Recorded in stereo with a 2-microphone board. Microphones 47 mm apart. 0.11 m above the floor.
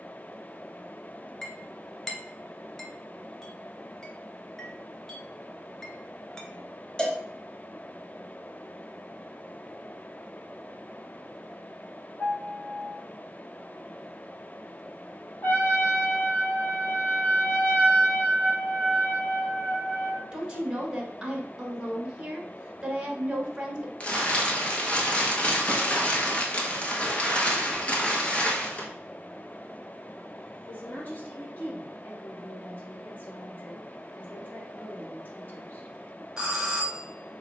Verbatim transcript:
Don't you know that I'm alone here? That I have no friends but... His Majesty the King, echoed the inventing Prince Alonso as they trekked lower into the toast.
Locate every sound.
1.4 s a clink: 10° left (ahead or behind), 0.8 m
7.0 s a cowbell: 15° left (ahead or behind), 0.7 m
12.2 s a piano: 50° left (ahead or behind), 1.6 m
15.4 s a trumpet: 40° left (ahead or behind), 0.8 m
20.3 s a woman speaking: 15° right (ahead or behind), 1.2 m
24.0 s crumpling: 30° left (ahead or behind), 1.0 m
30.7 s a woman speaking: 40° left (ahead or behind), 1.6 m
36.4 s a doorbell: 10° right (ahead or behind), 1.5 m